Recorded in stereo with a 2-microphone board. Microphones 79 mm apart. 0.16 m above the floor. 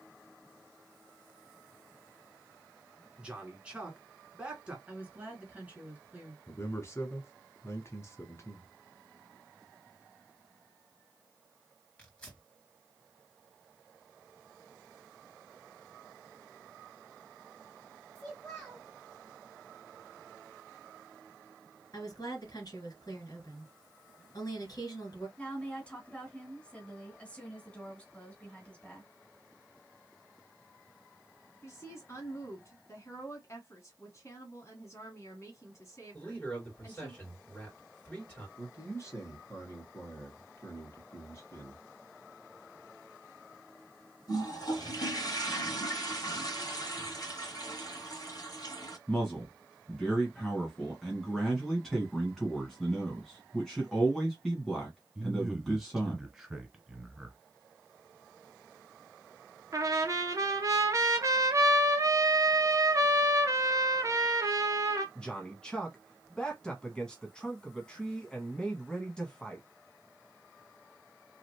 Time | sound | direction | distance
3.2 | a man speaking | 15° right (ahead or behind) | 1.8 m
4.9 | a woman speaking | 20° right (ahead or behind) | 2 m
6.5 | a man speaking | 35° left (ahead or behind) | 1.2 m
12.0 | tearing paper | 15° left (ahead or behind) | 2.5 m
18.1 | a child speaking | 20° left (ahead or behind) | 2 m
21.9 | a woman speaking | 55° left (ahead or behind) | 2.5 m
25.4 | a woman speaking | 15° left (ahead or behind) | 1.6 m
31.6 | a woman speaking | 35° left (ahead or behind) | 1.4 m
36.1 | a man speaking | 20° left (ahead or behind) | 2.5 m
38.6 | a man speaking | 35° left (ahead or behind) | 2 m
44.3 | a toilet flushing | 50° left (ahead or behind) | 2.5 m
49.1 | a man speaking | 5° left (ahead or behind) | 1.3 m
55.1 | a man speaking | 5° right (ahead or behind) | 1.5 m
59.7 | a trumpet | 40° right (ahead or behind) | 1.0 m
65.2 | a man speaking | 10° left (ahead or behind) | 1.1 m